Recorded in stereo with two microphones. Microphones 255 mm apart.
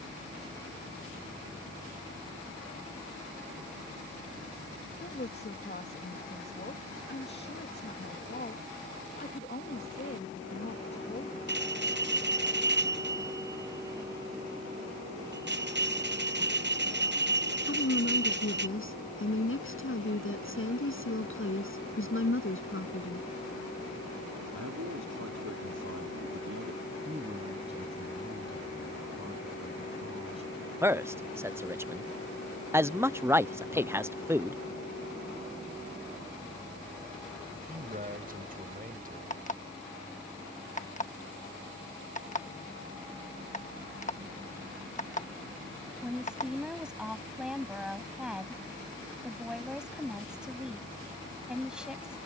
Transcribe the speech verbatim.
Don't look so passing, Principal. I'm sure it's not my fault. I could only say not to go there. Having reminded you of this, I may next tell you that Sandy Seal Place is my mother's property. I have always tried to reconcile the deed of free will to the command of First, said Sir Richmond, as much right as a pig has to food. He rides into orangutan. When the steamer was off Flamborough Head, the boilers commenced to leak, and the ship's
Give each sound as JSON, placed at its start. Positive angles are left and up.
{"t": 5.0, "sound": "a woman speaking", "side_deg": 40}
{"t": 11.5, "sound": "a bell", "side_deg": -45}
{"t": 17.7, "sound": "a woman speaking", "side_deg": 50}
{"t": 24.5, "sound": "a man speaking", "side_deg": -85}
{"t": 26.9, "sound": "a man speaking", "side_deg": -25}
{"t": 30.8, "sound": "a man speaking", "side_deg": -10}
{"t": 37.5, "sound": "a man speaking", "side_deg": -35}
{"t": 39.3, "sound": "an alarm clock", "side_deg": 30}
{"t": 46.0, "sound": "a woman speaking", "side_deg": -5}